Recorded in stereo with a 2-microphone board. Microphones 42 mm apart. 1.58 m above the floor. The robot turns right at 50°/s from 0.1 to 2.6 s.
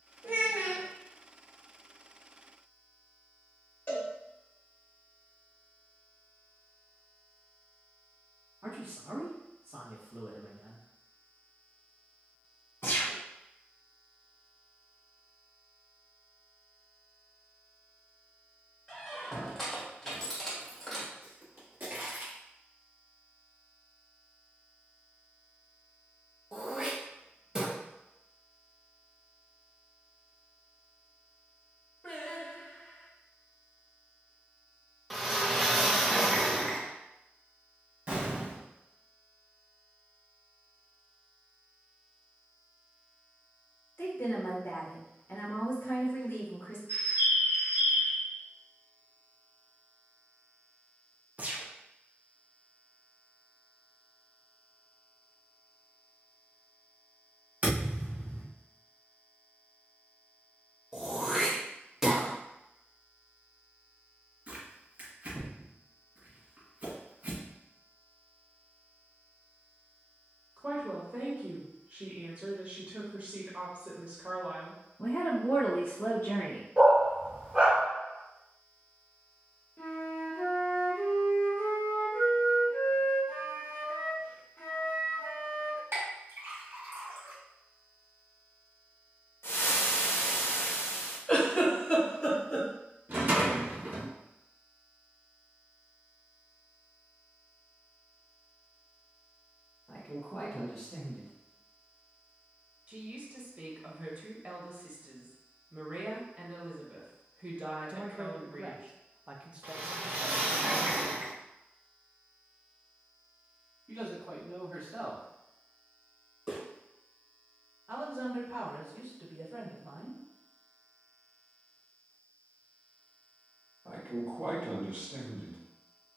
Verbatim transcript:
Aren't you sorry? Sonia flew at him again. They've been a month at it, and I'm always kind of relieved when Chris... Quite well, thank you, she answered as she took her seat opposite Miss Carlyle. We had a mortally slow journey. I can quite understand it. She used to speak of her two elder sisters, Maria and Elizabeth, who died at Kelvin Bridge. I can stay. She doesn't quite know herself. Alexander Powers used to be a friend of mine. I can quite understand it.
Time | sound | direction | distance
0.2 | a child speaking | 70° right | 0.8 m
3.9 | a cowbell | 40° left (ahead or behind) | 1.6 m
8.6 | a man speaking | 85° right | 1.1 m
12.8 | a gunshot | 80° left | 1.1 m
18.9 | a squeak | 10° left (ahead or behind) | 1.5 m
21.2 | a pop | 55° right (ahead or behind) | 1.4 m
26.5 | throat clearing | 15° right (ahead or behind) | 1.2 m
32.0 | singing | 20° left (ahead or behind) | 1.6 m
35.1 | a whoosh | centre (ahead or behind) | 0.7 m
38.1 | an explosion | 45° right (ahead or behind) | 1.7 m
44.0 | a woman speaking | 65° left (ahead or behind) | 1.2 m
46.9 | a bird | 70° right (ahead or behind) | 1.0 m
51.4 | a gunshot | 40° right (ahead or behind) | 0.5 m
57.6 | a thud | 45° right (ahead or behind) | 2.0 m
60.9 | throat clearing | 10° right (ahead or behind) | 1.3 m
64.5 | tearing paper | 45° right (ahead or behind) | 1.9 m
70.6 | a woman speaking | 35° right (ahead or behind) | 1.0 m
75.0 | a woman speaking | 70° left (ahead or behind) | 1.1 m
76.8 | a dog barking | 25° right (ahead or behind) | 1.4 m
79.8 | a flute | 50° left (ahead or behind) | 1.1 m
85.9 | a clink | 70° right (ahead or behind) | 1.9 m
89.4 | frying | 75° left (ahead or behind) | 0.9 m
91.3 | a giggle | 25° left (ahead or behind) | 1.2 m
93.1 | a rattle | 50° right (ahead or behind) | 1.3 m
99.9 | a man speaking | 15° left (ahead or behind) | 1.3 m
102.9 | a woman speaking | 40° right (ahead or behind) | 1.2 m
107.9 | a man speaking | 30° right (ahead or behind) | 0.6 m
109.6 | a whoosh | 60° right (ahead or behind) | 0.8 m
113.9 | a man speaking | 70° right (ahead or behind) | 1.4 m
116.5 | footsteps | 10° right (ahead or behind) | 1.8 m
117.9 | a woman speaking | 65° right (ahead or behind) | 1.2 m
123.8 | a man speaking | 55° right (ahead or behind) | 1.7 m